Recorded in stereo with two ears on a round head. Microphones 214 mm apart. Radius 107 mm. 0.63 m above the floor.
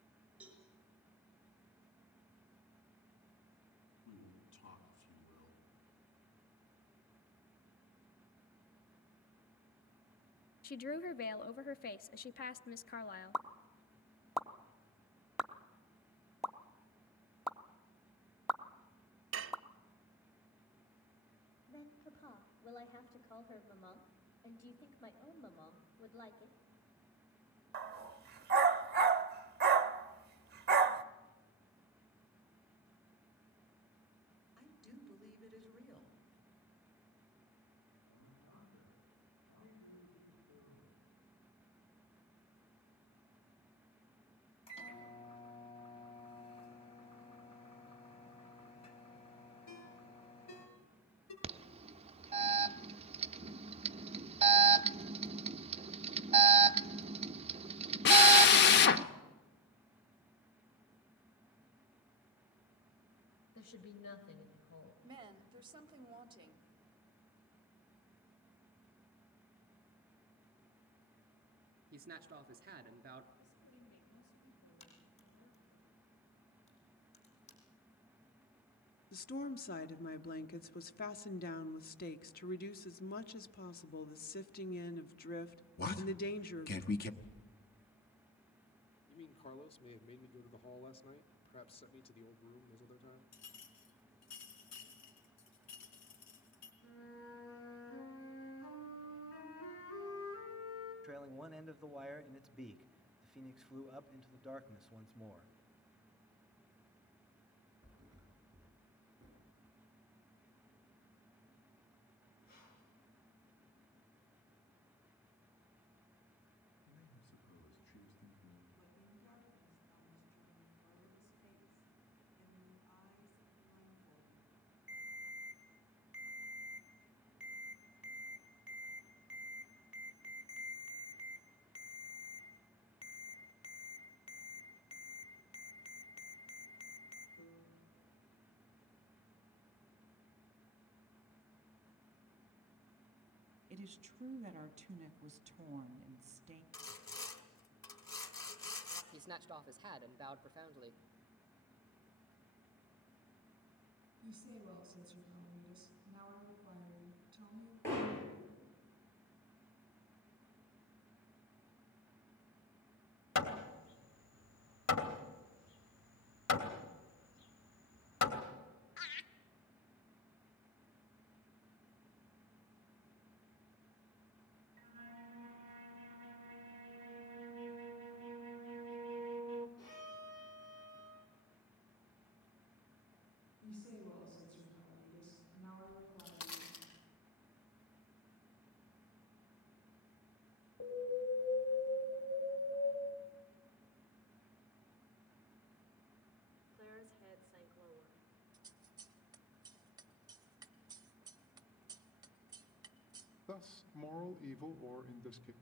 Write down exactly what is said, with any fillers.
We will talk, if you will. She drew her veil over her face as she passed Miss Carlyle. Then, Papa, will I have to call her Maman? And do you think my own Maman would like it? I do believe it is real. There should be nothing in the hole. Man, there's something wanting. He snatched off his hat and bowed. The storm side of my blankets was fastened down with stakes to reduce as much as possible the sifting in of drift what? and the danger of... Can't we keep... You mean Carlos may have made me go to the hall last night? Perhaps sent me to the old room those other times? Trailing one end of the wire in its beak, the phoenix flew up into the darkness once more. It is true that our tunic was torn and stained. He snatched off his hat and bowed profoundly. You say well, Caesar Commodus. Now I require you. Tell me. You say well, Caesar Commodus. Now I require you. Clara's head sank lower. Thus, moral evil, or in this case,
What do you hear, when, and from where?
0.4 s a cowbell: 5° right (ahead or behind), 5.5 m
4.0 s a man speaking: 70° left (ahead or behind), 4 m
10.6 s a woman speaking: 40° left (ahead or behind), 0.6 m
13.3 s a pop: centre (ahead or behind), 0.8 m
19.3 s dishes clattering: 50° right (ahead or behind), 0.7 m
21.7 s a woman speaking: 15° left (ahead or behind), 1.4 m
27.7 s a dog barking: 40° right (ahead or behind), 0.7 m
34.6 s a woman speaking: centre (ahead or behind), 3 m
38.1 s a man speaking: 80° left, 10 m
44.7 s a microwave: 25° left (ahead or behind), 3.5 m
49.7 s a ringtone: 80° left, 8.5 m
51.4 s an alarm: 25° right (ahead or behind), 0.6 m
58.0 s a drill: 45° left (ahead or behind), 0.8 m
63.5 s a woman speaking: 70° left (ahead or behind), 2.5 m
65.0 s a woman speaking: 20° right (ahead or behind), 1.6 m
71.9 s a man speaking: 40° right (ahead or behind), 1.4 m
73.4 s a woman speaking: 65° left (ahead or behind), 9 m
74.8 s a crack: 30° left (ahead or behind), 5 m
79.1 s a woman speaking: 40° left (ahead or behind), 1.1 m
85.8 s a man speaking: 40° left (ahead or behind), 1.3 m
87.2 s a whoosh: 70° left (ahead or behind), 8 m
89.1 s a man speaking: 25° left (ahead or behind), 1.1 m
93.3 s a clink: 80° left, 4 m
96.8 s a flute: 60° left (ahead or behind), 7.5 m
101.0 s a man speaking: centre (ahead or behind), 0.9 m
107.8 s a thud: 20° right (ahead or behind), 5.5 m
112.5 s breathing: 40° left (ahead or behind), 8.5 m
116.9 s a man speaking: 45° left (ahead or behind), 4.5 m
118.8 s a woman speaking: 10° left (ahead or behind), 6.5 m
124.9 s a ringtone: 5° right (ahead or behind), 4 m
130.5 s a ringtone: 25° left (ahead or behind), 1.4 m
137.4 s a piano: 60° left (ahead or behind), 3.5 m
143.7 s a woman speaking: 30° right (ahead or behind), 1.1 m
146.7 s sawing: 15° left (ahead or behind), 2 m
149.1 s a man speaking: 20° right (ahead or behind), 0.7 m
154.2 s a woman speaking: 20° right (ahead or behind), 5.5 m
157.8 s hammering: 10° left (ahead or behind), 10 m
163.3 s hammering: 75° left (ahead or behind), 3 m
169.0 s laughter: 55° left (ahead or behind), 1.3 m
174.8 s a flute: 25° right (ahead or behind), 0.8 m
179.8 s a violin: 15° left (ahead or behind), 9.5 m
183.6 s a woman speaking: 5° left (ahead or behind), 7 m
185.9 s a crack: 70° left (ahead or behind), 6.5 m
190.8 s an alarm: 50° left (ahead or behind), 3.5 m
196.7 s a woman speaking: 5° right (ahead or behind), 2.5 m
198.5 s scissors: 15° right (ahead or behind), 0.7 m
203.5 s a man speaking: 5° left (ahead or behind), 0.9 m